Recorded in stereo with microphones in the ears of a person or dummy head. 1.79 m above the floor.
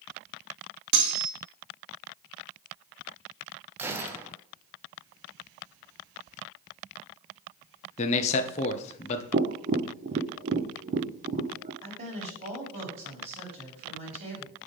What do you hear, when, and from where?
0.9 s cutlery clinking: 60° right (ahead or behind), 1.8 m
3.8 s a gunshot: 15° right (ahead or behind), 0.9 m
8.0 s a man speaking: 40° left (ahead or behind), 0.9 m
9.3 s tapping: 50° right (ahead or behind), 0.8 m
11.8 s a woman speaking: 45° right (ahead or behind), 4 m